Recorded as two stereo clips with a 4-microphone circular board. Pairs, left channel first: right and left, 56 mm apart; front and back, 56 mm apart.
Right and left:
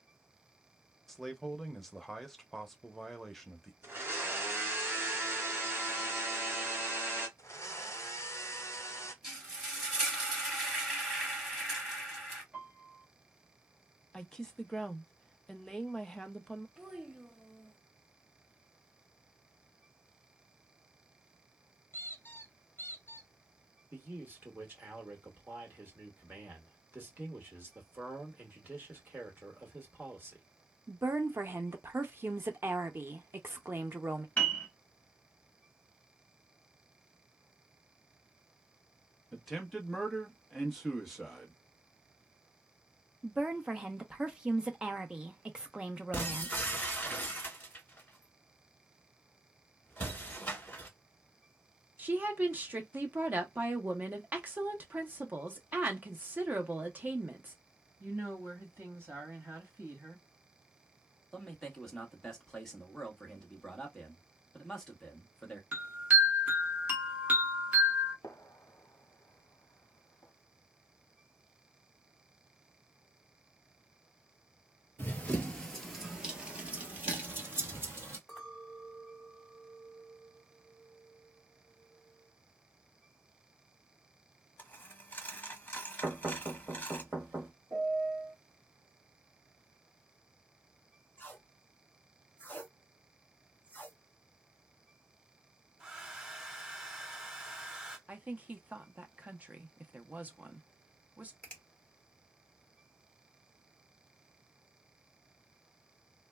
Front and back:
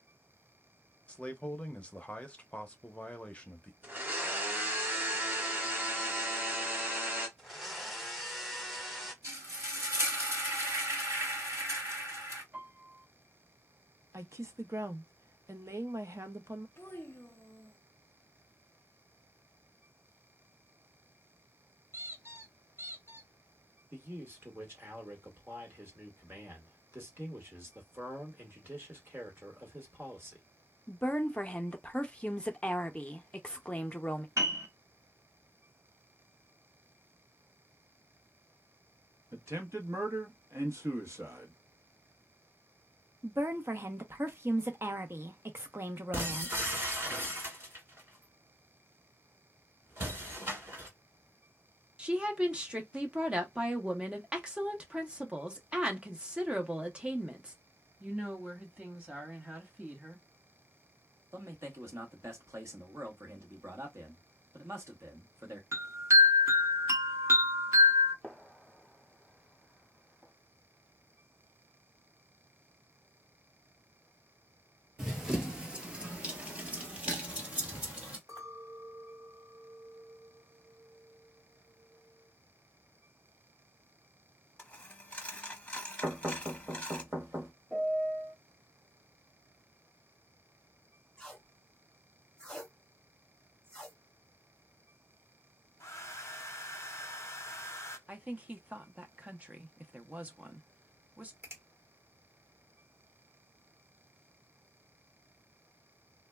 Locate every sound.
1.1 s a man speaking: 10° right, 0.7 m
3.8 s a blender: 130° left, 1.1 m
7.4 s a blender: 95° right, 1.0 m
9.2 s frying: 175° left, 1.6 m
12.5 s a piano: 145° left, 1.2 m
14.1 s a woman speaking: 170° right, 0.6 m
16.8 s a child speaking: 15° left, 0.7 m
21.9 s a squeak: 140° right, 0.7 m
23.9 s a man speaking: 140° left, 1.2 m
30.9 s a woman speaking: 60° left, 0.6 m
34.4 s a piano: 155° right, 1.2 m
39.3 s a man speaking: straight behind, 0.9 m
43.2 s a woman speaking: 160° left, 0.6 m
46.1 s breaking glass: 145° right, 1.2 m
52.0 s a woman speaking: 120° left, 0.7 m
58.0 s a woman speaking: 125° left, 1.5 m
61.3 s a man speaking: 175° right, 1.1 m
65.7 s a chime: 150° left, 0.8 m
68.2 s a gunshot: 95° right, 0.9 m
75.0 s running footsteps: 105° right, 0.9 m; by 78.2 s 120° left, 1.5 m
78.3 s a clink: 175° right, 1.4 m
84.6 s a dropped coin: 60° right, 0.8 m
86.0 s knocking: 140° left, 1.3 m
87.7 s a piano: 105° left, 1.0 m
91.2 s tape being pulled: 70° right, 1.1 m
95.8 s a hair dryer: 15° left, 0.7 m
98.1 s a woman speaking: 135° left, 0.6 m
101.4 s a finger snap: 155° right, 1.1 m